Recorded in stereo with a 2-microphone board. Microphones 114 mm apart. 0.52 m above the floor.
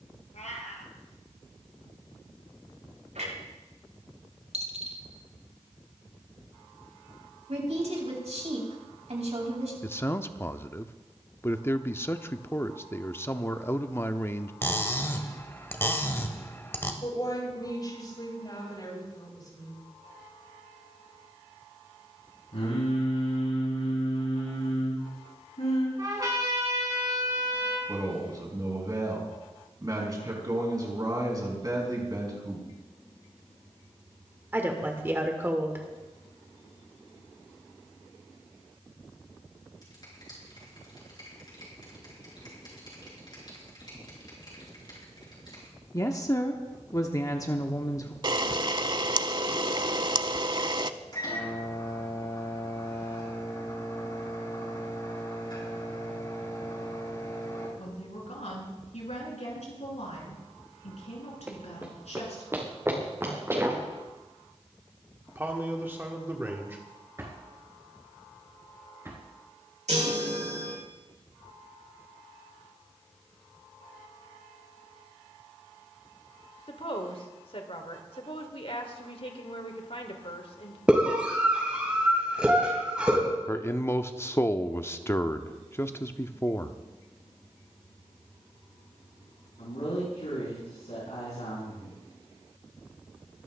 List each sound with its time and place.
0.3 s a cat meowing: 80° left, 2.5 m
3.1 s a clunk: 85° right, 9 m
4.5 s a dropped coin: 70° right (ahead or behind), 1.9 m
7.5 s a woman speaking: 70° right (ahead or behind), 4 m
9.8 s a man speaking: 20° left (ahead or behind), 0.7 m
14.6 s cutlery clinking: 20° left (ahead or behind), 1.4 m
17.0 s a woman speaking: 40° left (ahead or behind), 9.5 m
22.5 s singing: 65° left (ahead or behind), 5 m
26.0 s a trumpet: 30° right (ahead or behind), 4 m
27.9 s a man speaking: 35° right (ahead or behind), 5 m
34.5 s a woman speaking: 20° right (ahead or behind), 1.5 m
39.8 s a finger snap: 40° left (ahead or behind), 7 m
45.9 s a woman speaking: 30° left (ahead or behind), 0.9 m
48.2 s a camera shutter: 40° right (ahead or behind), 0.6 m
51.1 s a microwave: 40° left (ahead or behind), 7 m
57.8 s a woman speaking: 80° left, 6 m
61.5 s running footsteps: 15° right (ahead or behind), 1.8 m; by 63.8 s 20° right (ahead or behind), 5 m
65.3 s a man speaking: 20° right (ahead or behind), 1.5 m
67.2 s a drawer: 25° right (ahead or behind), 4 m
69.9 s a chime: 90° right, 7 m
76.7 s a woman speaking: 55° left (ahead or behind), 2.0 m
80.9 s a scream: 10° right (ahead or behind), 3.5 m
83.5 s a man speaking: 20° left (ahead or behind), 0.7 m
89.6 s a man speaking: 75° left (ahead or behind), 6 m